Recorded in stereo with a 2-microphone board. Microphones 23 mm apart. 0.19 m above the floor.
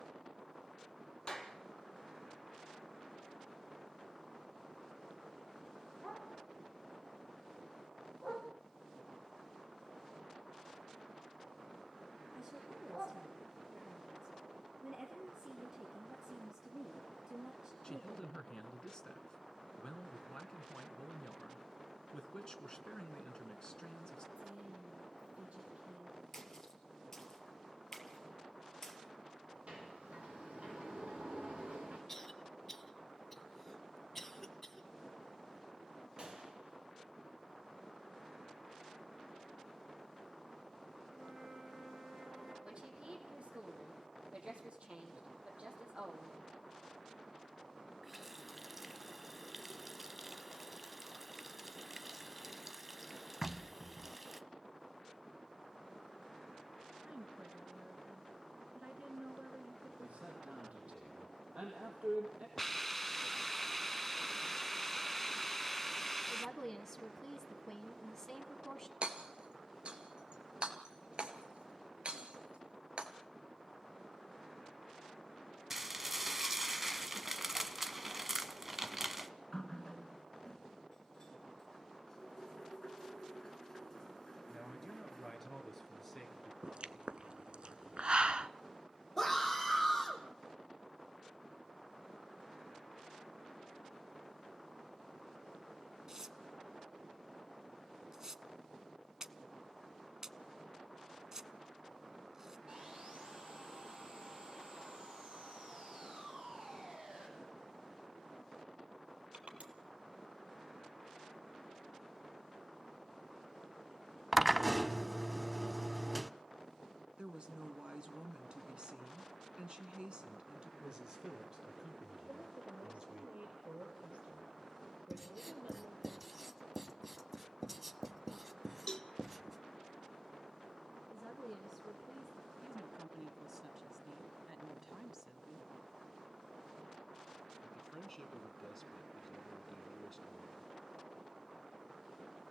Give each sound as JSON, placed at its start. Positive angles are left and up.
{"t": 1.3, "sound": "a clap", "side_deg": 35, "distance_m": 4.5}
{"t": 6.0, "sound": "a dog barking", "side_deg": 10, "distance_m": 9.0}
{"t": 12.3, "sound": "a woman speaking", "side_deg": -25, "distance_m": 4.0}
{"t": 17.8, "sound": "a man speaking", "side_deg": 35, "distance_m": 2.0}
{"t": 24.4, "sound": "a woman speaking", "side_deg": -60, "distance_m": 7.5}
{"t": 26.3, "sound": "a splash", "side_deg": 20, "distance_m": 4.0}
{"t": 29.7, "sound": "a sliding door", "side_deg": -60, "distance_m": 8.5}
{"t": 32.1, "sound": "a cough", "side_deg": 15, "distance_m": 1.0}
{"t": 36.2, "sound": "a gunshot", "side_deg": -40, "distance_m": 5.0}
{"t": 41.1, "sound": "a flute", "side_deg": 5, "distance_m": 10.0}
{"t": 42.6, "sound": "a woman speaking", "side_deg": -45, "distance_m": 5.5}
{"t": 48.0, "sound": "a running tap", "side_deg": -10, "distance_m": 0.8}
{"t": 53.4, "sound": "knocking", "side_deg": -15, "distance_m": 0.8}
{"t": 57.0, "sound": "a woman speaking", "side_deg": -55, "distance_m": 2.0}
{"t": 60.0, "sound": "a man speaking", "side_deg": -70, "distance_m": 5.5}
{"t": 62.6, "sound": "a hiss", "side_deg": 20, "distance_m": 0.6}
{"t": 66.3, "sound": "a woman speaking", "side_deg": 15, "distance_m": 1.6}
{"t": 69.0, "sound": "hammering", "side_deg": -50, "distance_m": 2.5}
{"t": 75.7, "sound": "dishes clattering", "side_deg": -10, "distance_m": 1.1}
{"t": 79.5, "sound": "a running tap", "side_deg": 25, "distance_m": 1.5}
{"t": 84.5, "sound": "a man speaking", "side_deg": 15, "distance_m": 3.5}
{"t": 86.6, "sound": "a pop", "side_deg": -50, "distance_m": 0.7}
{"t": 89.2, "sound": "a scream", "side_deg": 10, "distance_m": 6.5}
{"t": 96.1, "sound": "tearing paper", "side_deg": -20, "distance_m": 0.7}
{"t": 102.7, "sound": "sawing", "side_deg": -35, "distance_m": 7.5}
{"t": 109.3, "sound": "crushing", "side_deg": -75, "distance_m": 4.0}
{"t": 114.3, "sound": "a drill", "side_deg": -5, "distance_m": 0.6}
{"t": 117.2, "sound": "a woman speaking", "side_deg": -45, "distance_m": 2.0}
{"t": 120.8, "sound": "a man speaking", "side_deg": -30, "distance_m": 4.0}
{"t": 122.3, "sound": "a woman speaking", "side_deg": -75, "distance_m": 5.0}
{"t": 125.1, "sound": "writing", "side_deg": -10, "distance_m": 1.1}
{"t": 128.9, "sound": "a cowbell", "side_deg": 35, "distance_m": 0.7}
{"t": 131.1, "sound": "a woman speaking", "side_deg": -10, "distance_m": 1.9}
{"t": 132.6, "sound": "a woman speaking", "side_deg": -20, "distance_m": 1.0}
{"t": 137.6, "sound": "a man speaking", "side_deg": 10, "distance_m": 1.5}